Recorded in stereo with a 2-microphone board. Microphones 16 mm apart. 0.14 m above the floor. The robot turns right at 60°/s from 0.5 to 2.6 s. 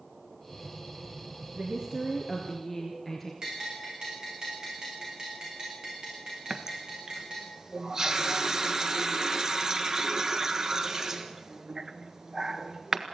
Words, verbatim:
The history of the year I take.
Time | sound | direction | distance
1.5 | a woman speaking | 45° right | 2.5 m
3.4 | a bell | 45° right (ahead or behind) | 8 m
6.5 | a running tap | 40° right (ahead or behind) | 1.4 m